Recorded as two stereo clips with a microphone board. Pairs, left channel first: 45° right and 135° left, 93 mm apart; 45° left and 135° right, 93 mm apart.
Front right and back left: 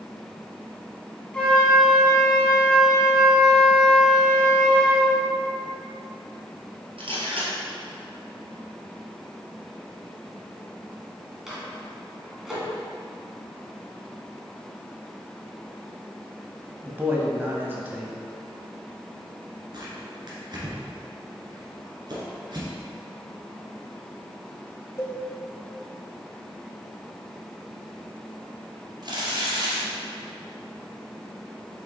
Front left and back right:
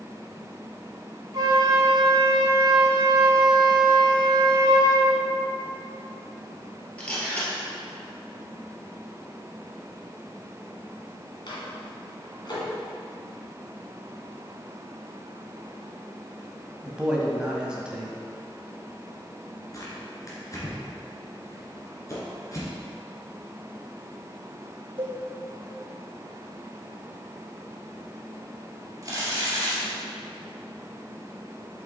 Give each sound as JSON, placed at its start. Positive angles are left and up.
{"t": 1.3, "sound": "a flute", "azimuth_deg": -125, "distance_m": 1.4}
{"t": 7.0, "sound": "a camera shutter", "azimuth_deg": 120, "distance_m": 2.0}
{"t": 11.5, "sound": "a microwave", "azimuth_deg": 50, "distance_m": 1.9}
{"t": 16.8, "sound": "a man speaking", "azimuth_deg": 160, "distance_m": 1.0}
{"t": 19.7, "sound": "tearing paper", "azimuth_deg": 100, "distance_m": 1.9}
{"t": 25.0, "sound": "a cowbell", "azimuth_deg": -110, "distance_m": 2.0}
{"t": 29.0, "sound": "crumpling", "azimuth_deg": 170, "distance_m": 2.0}